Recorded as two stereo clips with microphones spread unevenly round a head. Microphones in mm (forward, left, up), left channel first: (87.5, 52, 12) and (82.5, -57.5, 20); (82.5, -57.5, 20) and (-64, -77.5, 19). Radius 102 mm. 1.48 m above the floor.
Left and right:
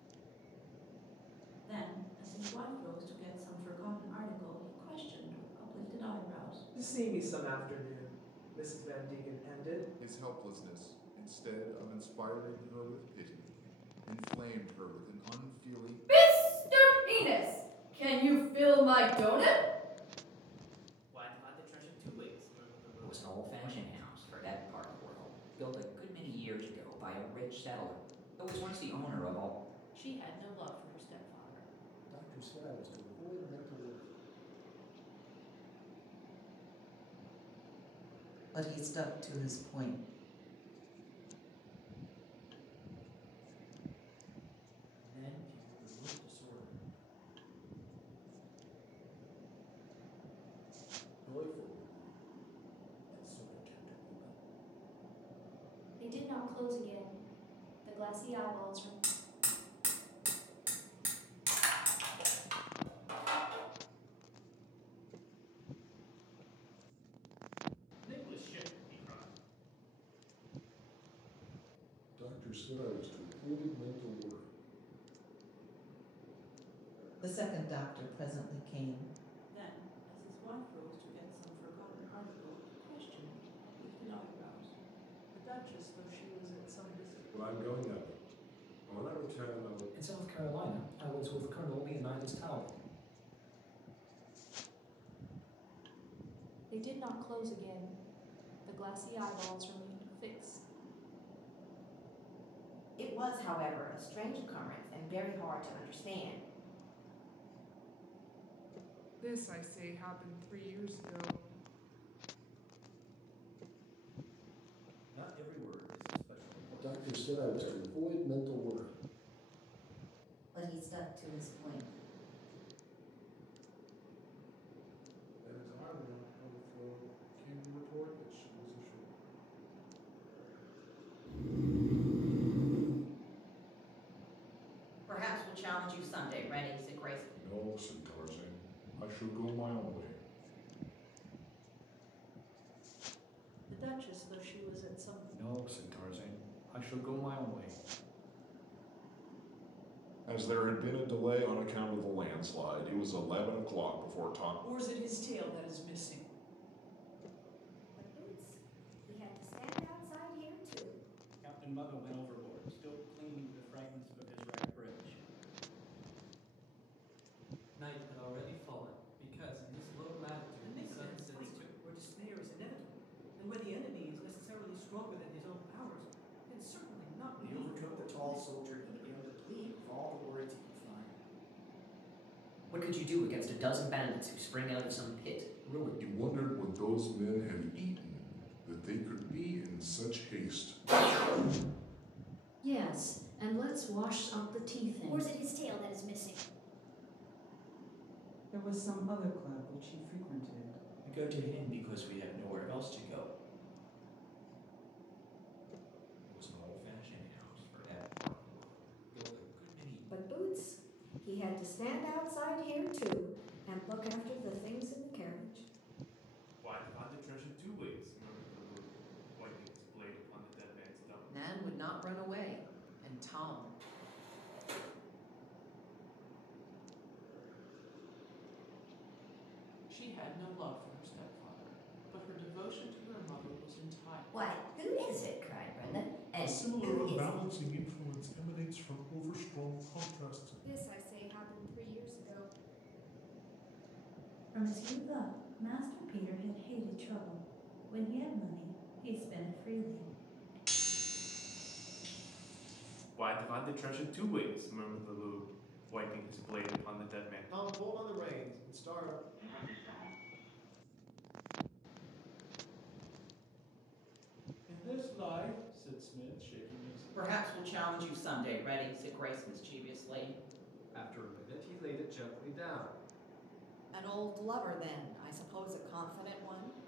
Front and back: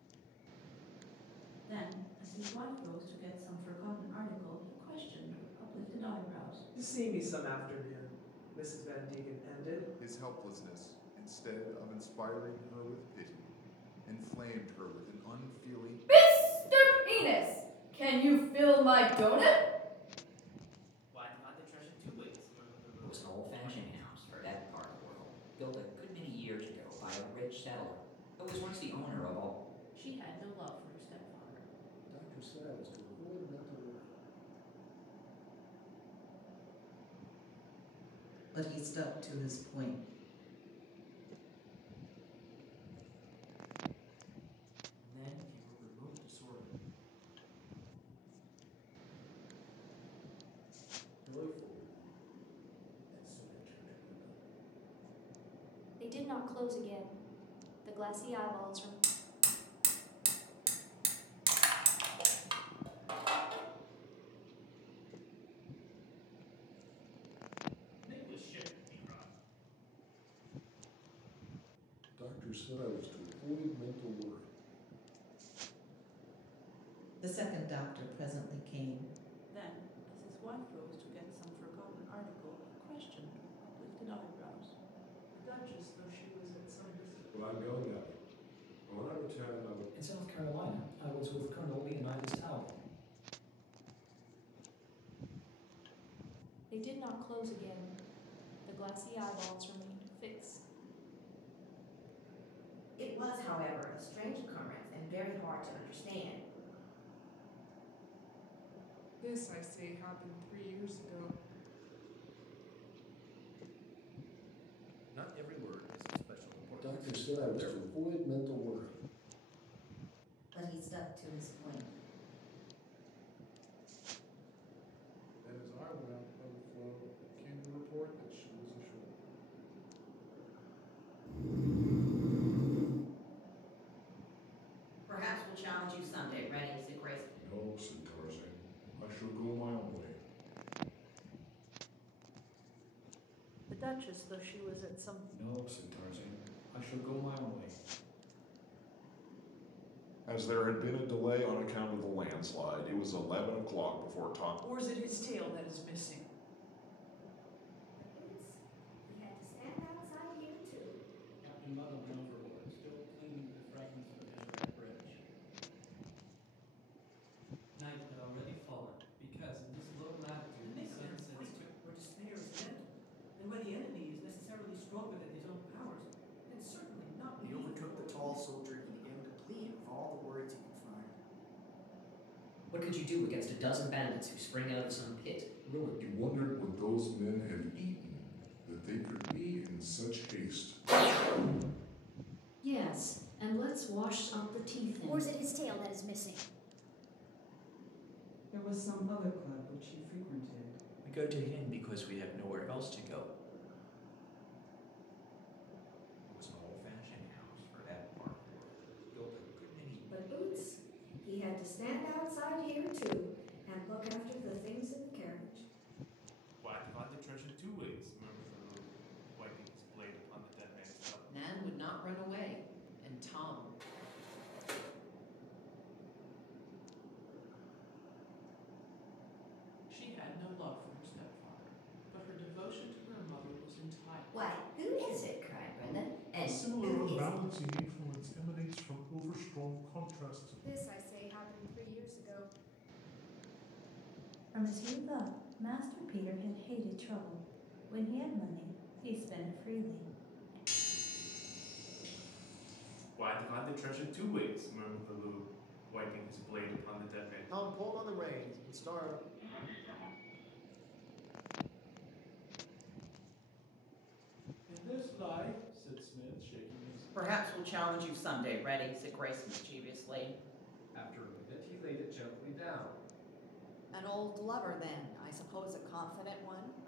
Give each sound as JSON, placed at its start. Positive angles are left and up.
{"t": 1.7, "sound": "a woman speaking", "azimuth_deg": 0, "distance_m": 1.8}
{"t": 6.8, "sound": "a woman speaking", "azimuth_deg": -55, "distance_m": 1.8}
{"t": 10.0, "sound": "a man speaking", "azimuth_deg": -60, "distance_m": 0.6}
{"t": 16.1, "sound": "a shout", "azimuth_deg": -95, "distance_m": 1.0}
{"t": 21.1, "sound": "a man speaking", "azimuth_deg": -40, "distance_m": 2.0}
{"t": 23.0, "sound": "a man speaking", "azimuth_deg": -45, "distance_m": 1.5}
{"t": 28.5, "sound": "a gunshot", "azimuth_deg": -35, "distance_m": 1.3}
{"t": 29.9, "sound": "a woman speaking", "azimuth_deg": 85, "distance_m": 0.6}
{"t": 32.0, "sound": "a man speaking", "azimuth_deg": 30, "distance_m": 1.0}
{"t": 38.5, "sound": "a woman speaking", "azimuth_deg": 30, "distance_m": 1.1}
{"t": 45.0, "sound": "a man speaking", "azimuth_deg": -105, "distance_m": 1.3}
{"t": 51.3, "sound": "a man speaking", "azimuth_deg": 50, "distance_m": 0.7}
{"t": 56.0, "sound": "a woman speaking", "azimuth_deg": -85, "distance_m": 0.8}
{"t": 59.0, "sound": "hammering", "azimuth_deg": -160, "distance_m": 0.5}
{"t": 61.5, "sound": "crushing", "azimuth_deg": -115, "distance_m": 0.6}
{"t": 68.0, "sound": "a man speaking", "azimuth_deg": 15, "distance_m": 2.0}
{"t": 72.1, "sound": "a man speaking", "azimuth_deg": -95, "distance_m": 1.1}
{"t": 77.2, "sound": "a woman speaking", "azimuth_deg": 150, "distance_m": 0.6}
{"t": 79.5, "sound": "a woman speaking", "azimuth_deg": -85, "distance_m": 1.1}
{"t": 85.3, "sound": "a woman speaking", "azimuth_deg": 25, "distance_m": 1.1}
{"t": 87.3, "sound": "a man speaking", "azimuth_deg": -25, "distance_m": 1.3}
{"t": 89.9, "sound": "a man speaking", "azimuth_deg": -25, "distance_m": 1.6}
{"t": 96.7, "sound": "a woman speaking", "azimuth_deg": -40, "distance_m": 0.8}
{"t": 103.0, "sound": "a woman speaking", "azimuth_deg": 35, "distance_m": 0.9}
{"t": 109.2, "sound": "a woman speaking", "azimuth_deg": -20, "distance_m": 0.6}
{"t": 115.1, "sound": "a man speaking", "azimuth_deg": -150, "distance_m": 0.5}
{"t": 116.8, "sound": "a man speaking", "azimuth_deg": -50, "distance_m": 1.5}
{"t": 120.5, "sound": "a woman speaking", "azimuth_deg": -45, "distance_m": 1.9}
{"t": 125.4, "sound": "a man speaking", "azimuth_deg": -90, "distance_m": 1.1}
{"t": 131.3, "sound": "snoring", "azimuth_deg": -110, "distance_m": 0.7}
{"t": 135.1, "sound": "a woman speaking", "azimuth_deg": 5, "distance_m": 1.9}
{"t": 137.4, "sound": "a man speaking", "azimuth_deg": 35, "distance_m": 0.8}
{"t": 143.7, "sound": "a woman speaking", "azimuth_deg": -95, "distance_m": 0.5}
{"t": 145.3, "sound": "a man speaking", "azimuth_deg": -20, "distance_m": 0.9}
{"t": 150.3, "sound": "a man speaking", "azimuth_deg": -55, "distance_m": 0.7}
{"t": 154.6, "sound": "a woman speaking", "azimuth_deg": -70, "distance_m": 1.1}
{"t": 158.0, "sound": "a woman speaking", "azimuth_deg": -10, "distance_m": 1.2}
{"t": 161.4, "sound": "a man speaking", "azimuth_deg": -5, "distance_m": 1.5}
{"t": 167.8, "sound": "a man speaking", "azimuth_deg": -20, "distance_m": 2.0}
{"t": 170.6, "sound": "a man speaking", "azimuth_deg": -45, "distance_m": 1.3}
{"t": 177.4, "sound": "a man speaking", "azimuth_deg": -105, "distance_m": 1.2}
{"t": 182.7, "sound": "a man speaking", "azimuth_deg": -20, "distance_m": 1.4}
{"t": 186.0, "sound": "a man speaking", "azimuth_deg": -10, "distance_m": 1.0}
{"t": 190.9, "sound": "a whoosh", "azimuth_deg": -85, "distance_m": 1.4}
{"t": 192.6, "sound": "a woman speaking", "azimuth_deg": -40, "distance_m": 1.5}
{"t": 195.1, "sound": "a woman speaking", "azimuth_deg": -105, "distance_m": 0.7}
{"t": 198.5, "sound": "a woman speaking", "azimuth_deg": -25, "distance_m": 0.7}
{"t": 201.0, "sound": "a man speaking", "azimuth_deg": -80, "distance_m": 0.9}
{"t": 206.3, "sound": "a man speaking", "azimuth_deg": -60, "distance_m": 1.2}
{"t": 210.1, "sound": "a woman speaking", "azimuth_deg": 45, "distance_m": 0.7}
{"t": 216.6, "sound": "a man speaking", "azimuth_deg": -120, "distance_m": 0.8}
{"t": 221.3, "sound": "a woman speaking", "azimuth_deg": -30, "distance_m": 0.8}
{"t": 223.8, "sound": "a sliding door", "azimuth_deg": -80, "distance_m": 0.7}
{"t": 229.9, "sound": "a woman speaking", "azimuth_deg": 35, "distance_m": 1.1}
{"t": 234.3, "sound": "a woman speaking", "azimuth_deg": 20, "distance_m": 1.3}
{"t": 236.4, "sound": "a man speaking", "azimuth_deg": 95, "distance_m": 0.5}
{"t": 240.6, "sound": "a woman speaking", "azimuth_deg": -60, "distance_m": 0.7}
{"t": 244.5, "sound": "a woman speaking", "azimuth_deg": -110, "distance_m": 1.0}
{"t": 250.7, "sound": "a chime", "azimuth_deg": 5, "distance_m": 0.7}
{"t": 253.2, "sound": "a man speaking", "azimuth_deg": 10, "distance_m": 1.3}
{"t": 257.5, "sound": "a man speaking", "azimuth_deg": -105, "distance_m": 0.7}
{"t": 259.4, "sound": "a man speaking", "azimuth_deg": -30, "distance_m": 1.8}
{"t": 264.7, "sound": "a man speaking", "azimuth_deg": 5, "distance_m": 1.6}
{"t": 267.1, "sound": "a woman speaking", "azimuth_deg": -95, "distance_m": 1.1}
{"t": 270.9, "sound": "a man speaking", "azimuth_deg": 0, "distance_m": 1.3}
{"t": 273.9, "sound": "a woman speaking", "azimuth_deg": -55, "distance_m": 0.7}